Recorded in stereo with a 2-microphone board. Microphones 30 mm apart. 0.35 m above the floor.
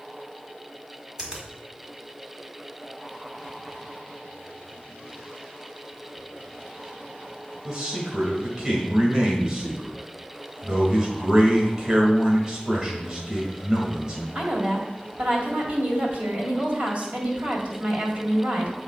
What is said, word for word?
The secret of the king remained a secret, though his grave, careworn expression escaped no one's mind. I know that, but I cannot be mewed up here in the old house and deprived of my afternoon ride.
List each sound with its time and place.
1.2 s a finger snap: 25° right (ahead or behind), 1.8 m
7.7 s a man speaking: 20° right (ahead or behind), 1.3 m
14.3 s a woman speaking: 50° right (ahead or behind), 1.9 m